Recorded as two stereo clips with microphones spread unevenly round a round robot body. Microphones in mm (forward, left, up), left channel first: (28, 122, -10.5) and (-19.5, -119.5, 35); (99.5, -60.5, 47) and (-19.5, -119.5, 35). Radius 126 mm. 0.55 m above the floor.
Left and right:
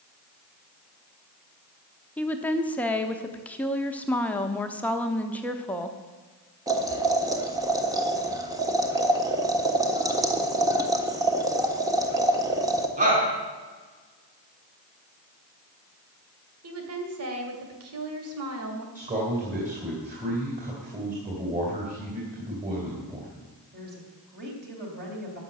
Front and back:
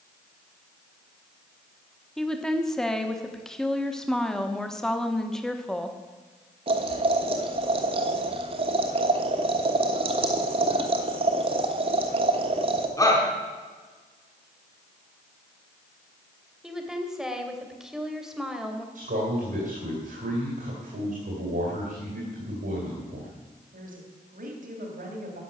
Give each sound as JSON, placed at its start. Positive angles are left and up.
{"t": 2.2, "sound": "a woman speaking", "azimuth_deg": 120, "distance_m": 1.0}
{"t": 6.7, "sound": "boiling", "azimuth_deg": 175, "distance_m": 1.3}
{"t": 13.0, "sound": "a shout", "azimuth_deg": -40, "distance_m": 4.5}
{"t": 16.6, "sound": "a woman speaking", "azimuth_deg": -70, "distance_m": 2.5}
{"t": 18.9, "sound": "a man speaking", "azimuth_deg": -165, "distance_m": 3.5}
{"t": 23.7, "sound": "a woman speaking", "azimuth_deg": -155, "distance_m": 3.0}